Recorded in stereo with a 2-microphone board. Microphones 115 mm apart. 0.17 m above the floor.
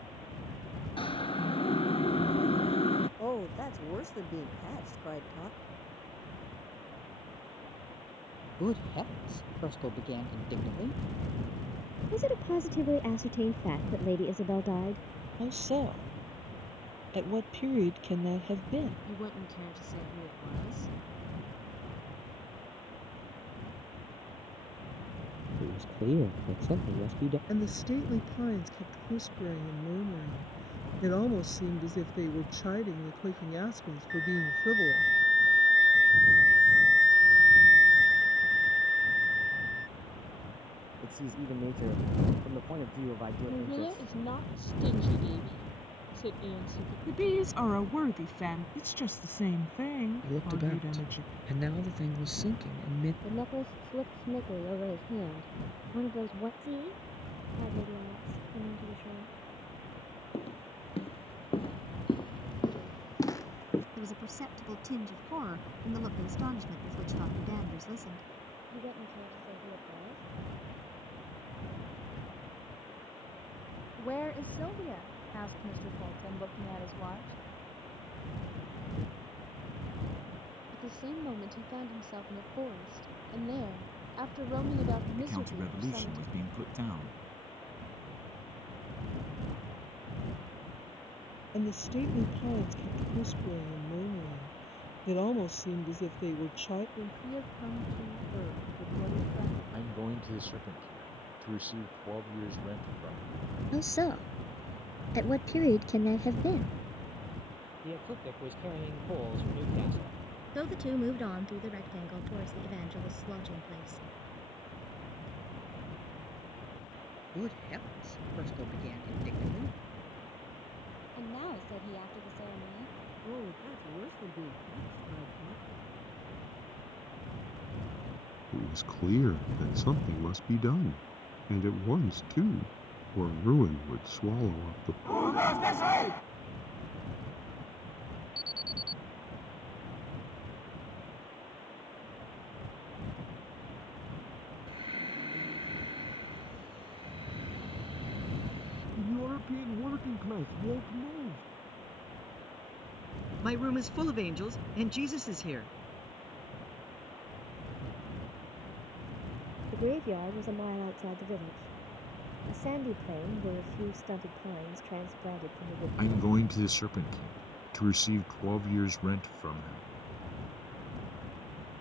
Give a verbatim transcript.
Oh, that's worse than being patched, cried Tot. Good heavens, Fresco began indignantly. Was it a positively ascertained fact that Lady Isabel died? How so? At what period can that have been? You wouldn't care to say who it was? It was clear that something rescued us. And the stately pines kept whispering and murmuring. It almost seemed as if they were chiding the quaking aspens for being frivolous. It sees even nature from the point of view of ideal Marilla interests. is not stingy, Davy, said Anne sympathetically. The bees are a worthy family. It's just the same thing. He looked about, Energy. And now the thing was sinking in mid... The knuckles slipped smithily over his hand. One of those what? See? Cried Lady Alex, coming to the shore. There was a perceptible tinge of horror in the look of astonishment with which Doctor Danvers listened. You wouldn't care to say who it was? Where is Sylvia? Asked Mister Fulton, looking at his watch. At the same moment he found himself in a forest, and there, after roaming about the counter-revolution was being put down. And the stately pines kept whispering and murmuring. It almost seemed as if they were chiding. We have come to Earth with what is left. I'm going to the Serpent Kingdom to receive twelve years' rent from it. How so? At what period can that have been? The ecliptic was carrying coals from Newcastle. So the two moved on through the rectangle towards the evangelist's lodging place. Good heavens, Fresco began indignantly. And now, said he after the ceremony. Oh, that's worse than being patched, cried Tot. It was clear that something must be done, and at once, too, or ruin would swallow up the... Who goes this way? The European working class won't move. My room is full of angels, and Jesus is here. The graveyard was a mile outside the village. A sandy plain where a few stunted pines transplanted from the wood. I'm going to the Serpent King to receive twelve years' rent from them.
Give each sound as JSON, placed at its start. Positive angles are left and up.
{"t": 1.0, "sound": "a siren", "side_deg": 50}
{"t": 3.2, "sound": "a woman speaking", "side_deg": 25}
{"t": 8.6, "sound": "a man speaking", "side_deg": 40}
{"t": 12.1, "sound": "a woman speaking", "side_deg": 20}
{"t": 15.4, "sound": "a woman speaking", "side_deg": -70}
{"t": 19.1, "sound": "a woman speaking", "side_deg": 35}
{"t": 25.6, "sound": "a man speaking", "side_deg": -75}
{"t": 27.5, "sound": "a woman speaking", "side_deg": 30}
{"t": 34.1, "sound": "a flute", "side_deg": -5}
{"t": 41.0, "sound": "a man speaking", "side_deg": -45}
{"t": 43.5, "sound": "a woman speaking", "side_deg": 55}
{"t": 47.1, "sound": "a woman speaking", "side_deg": 0}
{"t": 48.8, "sound": "a woman speaking", "side_deg": 20}
{"t": 50.2, "sound": "a man speaking", "side_deg": -5}
{"t": 53.2, "sound": "a woman speaking", "side_deg": 10}
{"t": 56.6, "sound": "a woman speaking", "side_deg": -80}
{"t": 60.3, "sound": "footsteps", "side_deg": 60}
{"t": 64.0, "sound": "a woman speaking", "side_deg": -30}
{"t": 68.7, "sound": "a woman speaking", "side_deg": -70}
{"t": 74.0, "sound": "a woman speaking", "side_deg": 15}
{"t": 80.7, "sound": "a woman speaking", "side_deg": -40}
{"t": 85.2, "sound": "a man speaking", "side_deg": -20}
{"t": 91.5, "sound": "a woman speaking", "side_deg": 65}
{"t": 97.0, "sound": "a woman speaking", "side_deg": 35}
{"t": 99.7, "sound": "a man speaking", "side_deg": -15}
{"t": 103.7, "sound": "a woman speaking", "side_deg": 30}
{"t": 107.8, "sound": "a man speaking", "side_deg": -15}
{"t": 110.5, "sound": "a woman speaking", "side_deg": -5}
{"t": 117.3, "sound": "a man speaking", "side_deg": 5}
{"t": 121.2, "sound": "a woman speaking", "side_deg": 60}
{"t": 123.2, "sound": "a woman speaking", "side_deg": -20}
{"t": 128.5, "sound": "a man speaking", "side_deg": 35}
{"t": 135.1, "sound": "a shout", "side_deg": 20}
{"t": 138.4, "sound": "an alarm", "side_deg": -5}
{"t": 144.7, "sound": "breathing", "side_deg": -50}
{"t": 149.0, "sound": "a man speaking", "side_deg": -20}
{"t": 153.4, "sound": "a man speaking", "side_deg": -5}
{"t": 159.7, "sound": "a woman speaking", "side_deg": -80}
{"t": 166.0, "sound": "a man speaking", "side_deg": 35}